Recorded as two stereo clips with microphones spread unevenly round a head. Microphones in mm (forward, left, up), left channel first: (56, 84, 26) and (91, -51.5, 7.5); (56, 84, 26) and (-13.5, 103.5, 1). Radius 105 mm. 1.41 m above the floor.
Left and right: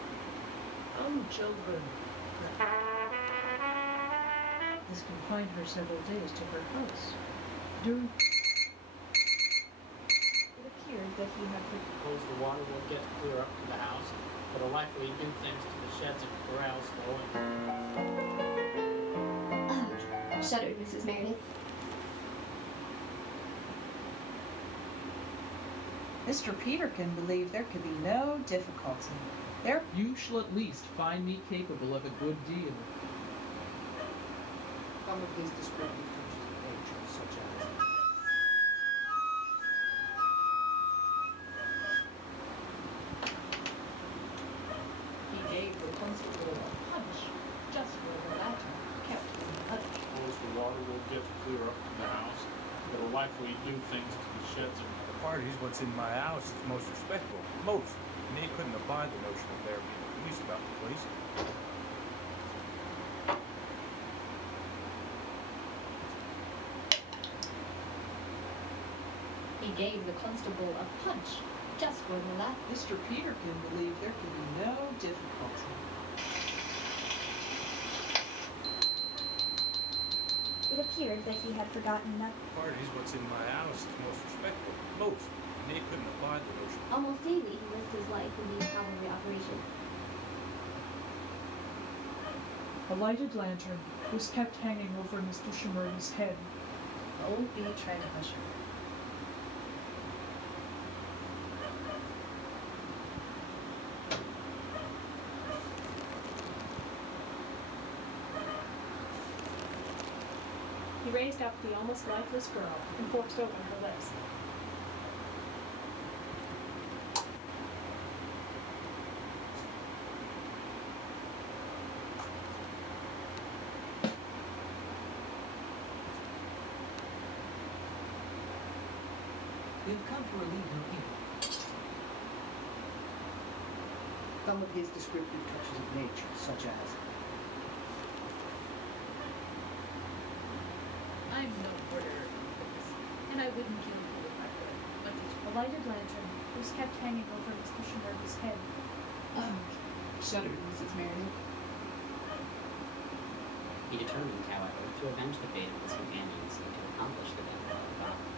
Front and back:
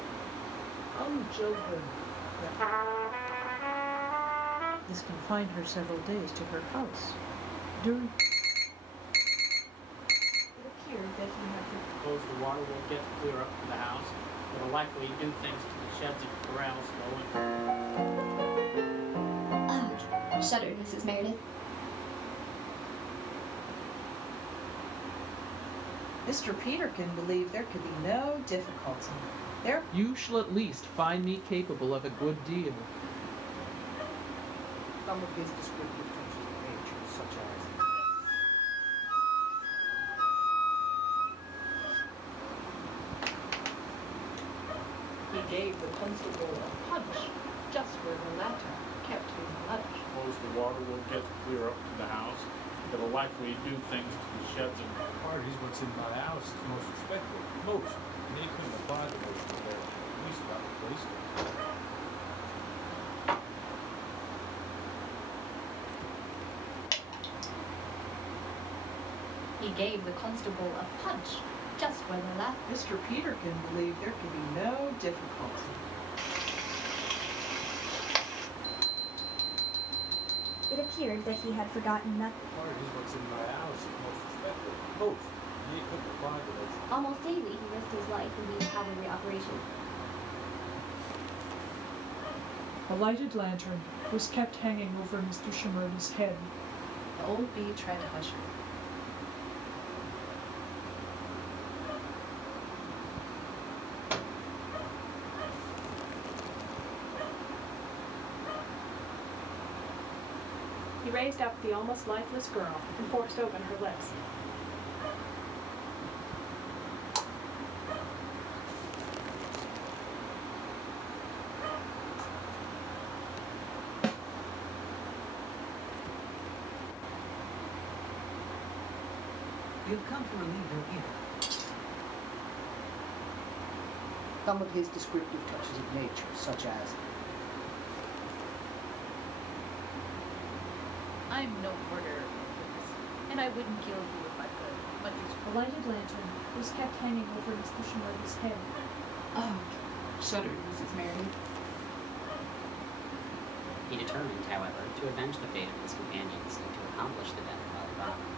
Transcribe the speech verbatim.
Oh, children. This confined her several days to her house. During it appeared that he had proposed the water won't get clear up to the house, but will likely do things to the sheds and corrals slowly. Ouch! Shuddered Missus Meredith. Mister Peterkin believed there could be no difficulty. There you shall at least find me capable of a good deal. Some of these descriptive features of nature, such as he gave the constable a punch just where the latter kept being punched. Suppose the water will get clear up to the house. It'll likely do things to the sheds and parties. What's in my house is most respectable. Most. And he couldn't abide the notion of there being a police about the place. He gave the constable a punch just when the latter. Mister Peterkin believed there could be no difficulty. It appeared that he had forgotten nothing. Parties, what's in my house is most respectable. Most. And he couldn't abide the notion. Almost daily he risked his life in these cavalry operations. A lighted lantern was kept hanging over Mister Shimerda's head. The old bee tried to hush her. He raised up the almost lifeless girl and forced open her lips. We have come to relieve your ear. Some of his descriptive touches of nature, such as I'm no murderer, thank goodness, and I wouldn't kill you if I could, much as a lighted lantern was kept hanging over Mister Shimerda's head. Ugh, shuddered Missus Meredith. He determined, however, to avenge the fate of his companions and to accomplish the death of Ali Baba.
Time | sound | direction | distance
0.9 | a woman speaking | 100° right | 0.6 m
2.6 | a trumpet | 60° right | 0.6 m
4.9 | a woman speaking | 105° left | 0.7 m
8.2 | an alarm | 150° left | 1.2 m
10.6 | a woman speaking | 25° left | 1.1 m
11.9 | a man speaking | 50° left | 1.5 m
17.3 | a piano | 175° left | 0.8 m
19.7 | a woman speaking | 165° left | 0.9 m
26.3 | a woman speaking | 35° left | 1.6 m
29.9 | a woman speaking | 85° left | 0.5 m
35.1 | a man speaking | 40° left | 1.4 m
37.8 | a flute | 120° right | 0.6 m
43.2 | footsteps | 95° left | 1.9 m
45.3 | a woman speaking | 65° left | 1.7 m
50.1 | a man speaking | 55° left | 1.3 m
55.1 | a man speaking | 5° right | 0.7 m
61.0 | a drawer | 65° left | 1.5 m
66.9 | dripping | 10° right | 0.8 m
69.6 | a woman speaking | 65° left | 1.8 m
72.7 | a woman speaking | 55° left | 1.4 m
76.2 | frying | 70° left | 1.8 m
78.6 | a bell | 20° left | 1.0 m
80.7 | a woman speaking | 50° left | 0.7 m
82.4 | a man speaking | 70° right | 0.5 m
86.9 | a woman speaking | 75° left | 1.3 m
88.6 | a guitar | 160° right | 0.6 m
92.9 | a woman speaking | 170° left | 0.8 m
97.2 | a woman speaking | 80° left | 1.7 m
104.1 | a microwave | 95° left | 1.0 m
111.0 | a woman speaking | 100° left | 1.1 m
117.2 | a splash | 75° left | 1.5 m
124.0 | a snare drum | 55° left | 0.8 m
129.8 | a man speaking | 50° left | 1.7 m
131.4 | cutlery clinking | 155° left | 1.1 m
134.5 | a man speaking | 135° left | 0.7 m
141.3 | a woman speaking | 90° left | 0.9 m
145.4 | a woman speaking | 160° right | 0.6 m
149.3 | a woman speaking | 85° left | 1.6 m
153.9 | a man speaking | 75° left | 1.3 m